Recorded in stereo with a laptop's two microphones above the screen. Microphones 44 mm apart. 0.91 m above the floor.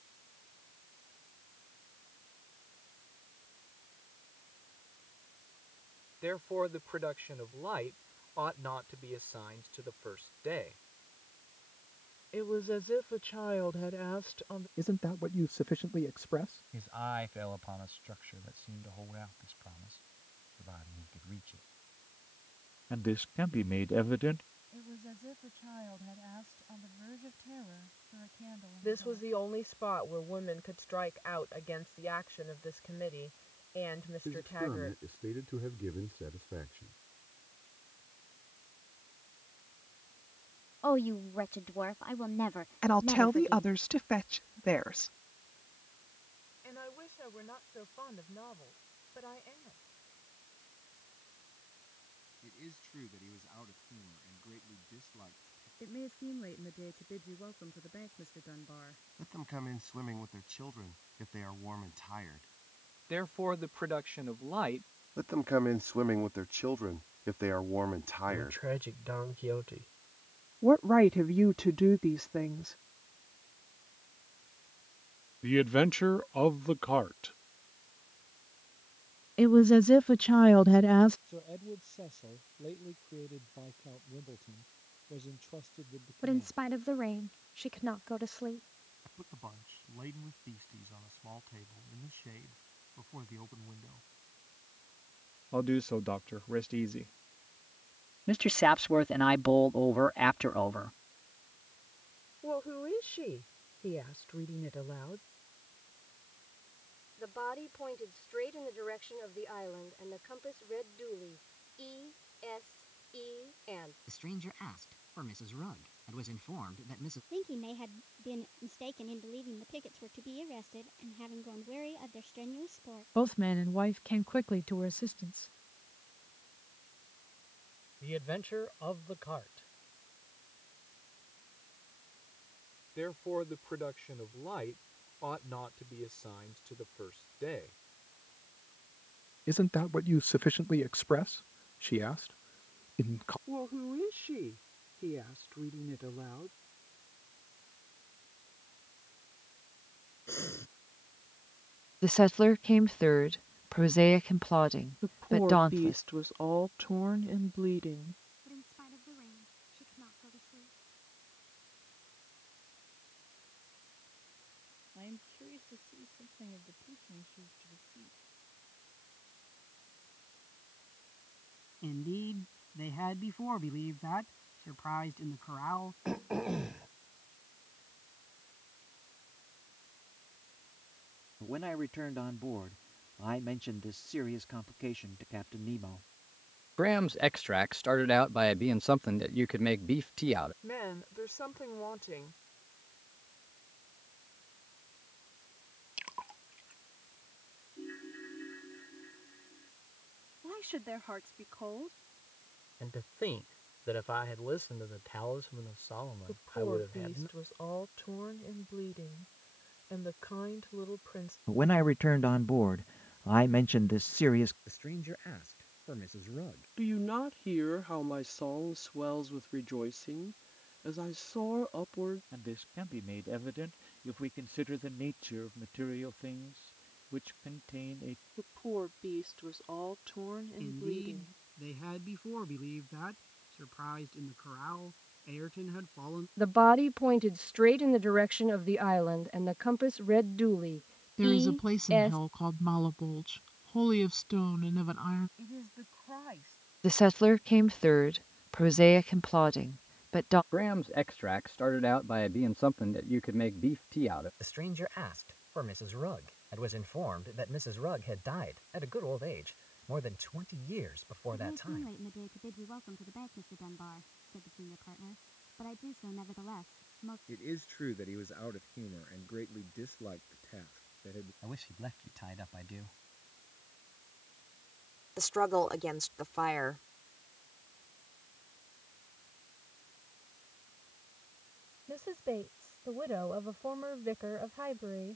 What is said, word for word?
Therefore, the production of light ought not to be assigned to the first day. It was as if a child had asked on the... Isn't that what you sufficiently express? His eye fell upon a structure that seemed to hold out this promise, providing he could reach it. And this can be made evident? It was as if a child had asked on the verge of terror for a candle. This was the only spot where women could strike out against the action of this committee and Mister His Taggart is stated to have given satisfaction. Oh, you wretched dwarf, I will never, And I'll never tell forgive. the others to fetch theirs. And I wish I were not so fond of novels, but I am. It is true that he was out of humor and greatly disliked. It may seem late in the day to bid you welcome to the bank, Mister Dunbar. Let them come in swimming with their children, if they are warm and tired. Therefore, the production of light... Let them come in swimming with their children, if they are warm and tired. Oh, tragic Don Quixote. What right have you to do these things? The Adventure of the Cart. It was as if a child had asked... Sir Edward Cecil, lately created Viscount Wimbledon, was entrusted with the command. But in spite of the rain, she could not go to sleep. I put the bunch, laden with beasties, on a small table in the shade before the open window. I'll do so, Doctor. Rest easy. Mister Sapsworth and I bowled over after over. Well, who is she? He asked, reading it aloud. The body pointed straight in the direction of the island, and the compass read duly, E S E N. The stranger asked for Missus Rugg, and was informed that Missus Thinking they had been mistaken in believing the pickets were to be arrested, and having grown weary of their strenuous sport. Both man and wife came quickly to her assistance. The Adventure of the Cart. Therefore, the production of light ought not to be assigned to the first day. Isn't that what you sufficiently express? She asked. In well, who is she? He asked, reading it aloud. The settler came third, prosaic and plodding, the poor but dauntless. Beast was all torn and bleeding. But in spite of the rain, she could not go to sleep. I am curious to see something of the patron she was to receive. Indeed, they had before believed that, surprised in the corral. When I returned on board, I mentioned this serious complication to Captain Nemo. Graham's extract started out by being something that you could make beef tea out of. Men, there's something wanting. Why should their hearts be cold? And to think that if I had listened to the Talisman of Solomon, I would have had... The poor beast was all torn and bleeding, and the kind little prince... When I returned on board, I mentioned this serious... The stranger asked for Missus Rugg. Do you not hear how my song swells with rejoicing as I soar upward? And this can be made evident if we consider the nature of material things, which contain a... The poor beast was all torn and Indeed, bleeding. They had before believed that, surprised in the corral, Ayrton had fallen. The body pointed straight in the direction of the island, and the compass read duly. There e is a place in S hell called Malabulge, wholly of stone and of an iron. It is the Christ. The settler came third, prosaic and plodding, but Don Graham's extract started out by being something that you could make beef tea out of. The stranger asked for Missus Rugg, and was informed that Missus Rugg had died at a good old age, more than twenty years before that time. It may seem late in the day to bid you welcome to the bank, Mister Dunbar, said the junior partner, but I do so nevertheless. Most it is true that he was out of humor and greatly disliked the task that had... I wish he'd left you tied up, I do. The struggle against the fire. Missus Bates, the widow of a former vicar of Highbury,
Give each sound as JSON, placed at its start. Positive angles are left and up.
{"t": 6.2, "sound": "a man speaking", "side_deg": -45}
{"t": 12.3, "sound": "a woman speaking", "side_deg": 40}
{"t": 14.8, "sound": "a man speaking", "side_deg": 60}
{"t": 16.7, "sound": "a man speaking", "side_deg": -40}
{"t": 22.9, "sound": "a man speaking", "side_deg": 40}
{"t": 24.7, "sound": "a woman speaking", "side_deg": -85}
{"t": 28.8, "sound": "a woman speaking", "side_deg": 65}
{"t": 34.2, "sound": "a man speaking", "side_deg": -50}
{"t": 40.8, "sound": "a woman speaking", "side_deg": 65}
{"t": 42.8, "sound": "a woman speaking", "side_deg": 30}
{"t": 46.6, "sound": "a woman speaking", "side_deg": 65}
{"t": 52.4, "sound": "a man speaking", "side_deg": 20}
{"t": 55.8, "sound": "a woman speaking", "side_deg": 70}
{"t": 59.2, "sound": "a man speaking", "side_deg": -20}
{"t": 63.1, "sound": "a man speaking", "side_deg": -35}
{"t": 65.2, "sound": "a man speaking", "side_deg": -65}
{"t": 68.3, "sound": "a man speaking", "side_deg": -50}
{"t": 70.6, "sound": "a woman speaking", "side_deg": -10}
{"t": 75.4, "sound": "a man speaking", "side_deg": 15}
{"t": 79.4, "sound": "a woman speaking", "side_deg": 25}
{"t": 81.3, "sound": "a man speaking", "side_deg": 10}
{"t": 86.2, "sound": "a woman speaking", "side_deg": -5}
{"t": 89.0, "sound": "a man speaking", "side_deg": -60}
{"t": 95.5, "sound": "a man speaking", "side_deg": 15}
{"t": 98.3, "sound": "a man speaking", "side_deg": 20}
{"t": 102.4, "sound": "a woman speaking", "side_deg": 40}
{"t": 107.2, "sound": "a woman speaking", "side_deg": 25}
{"t": 114.1, "sound": "a man speaking", "side_deg": 10}
{"t": 117.3, "sound": "a woman speaking", "side_deg": 0}
{"t": 123.2, "sound": "a woman speaking", "side_deg": 30}
{"t": 128.0, "sound": "a man speaking", "side_deg": 35}
{"t": 133.0, "sound": "a man speaking", "side_deg": 20}
{"t": 139.5, "sound": "a man speaking", "side_deg": 45}
{"t": 143.5, "sound": "a woman speaking", "side_deg": -50}
{"t": 150.3, "sound": "breathing", "side_deg": 85}
{"t": 152.0, "sound": "a woman speaking", "side_deg": 25}
{"t": 155.0, "sound": "a woman speaking", "side_deg": -65}
{"t": 158.4, "sound": "a woman speaking", "side_deg": 5}
{"t": 164.9, "sound": "a woman speaking", "side_deg": -60}
{"t": 171.8, "sound": "a man speaking", "side_deg": 60}
{"t": 176.1, "sound": "throat clearing", "side_deg": -15}
{"t": 181.4, "sound": "a man speaking", "side_deg": 0}
{"t": 186.8, "sound": "a man speaking", "side_deg": -10}
{"t": 190.6, "sound": "a woman speaking", "side_deg": 70}
{"t": 196.0, "sound": "a splash", "side_deg": -30}
{"t": 197.8, "sound": "a ringtone", "side_deg": 50}
{"t": 200.4, "sound": "a woman speaking", "side_deg": -50}
{"t": 202.8, "sound": "a man speaking", "side_deg": 55}
{"t": 206.3, "sound": "a woman speaking", "side_deg": 70}
{"t": 211.5, "sound": "a man speaking", "side_deg": 50}
{"t": 214.7, "sound": "a man speaking", "side_deg": 90}
{"t": 216.8, "sound": "a woman speaking", "side_deg": 5}
{"t": 222.3, "sound": "a man speaking", "side_deg": -45}
{"t": 228.4, "sound": "a woman speaking", "side_deg": -25}
{"t": 230.6, "sound": "a man speaking", "side_deg": 0}
{"t": 236.4, "sound": "a woman speaking", "side_deg": -25}
{"t": 241.2, "sound": "a woman speaking", "side_deg": 10}
{"t": 245.4, "sound": "a woman speaking", "side_deg": -70}
{"t": 246.8, "sound": "a woman speaking", "side_deg": 20}
{"t": 250.5, "sound": "a man speaking", "side_deg": 45}
{"t": 254.4, "sound": "a man speaking", "side_deg": -75}
{"t": 261.3, "sound": "a woman speaking", "side_deg": 55}
{"t": 267.3, "sound": "a man speaking", "side_deg": 60}
{"t": 271.4, "sound": "a man speaking", "side_deg": -5}
{"t": 275.2, "sound": "a woman speaking", "side_deg": 0}
{"t": 281.9, "sound": "a woman speaking", "side_deg": -80}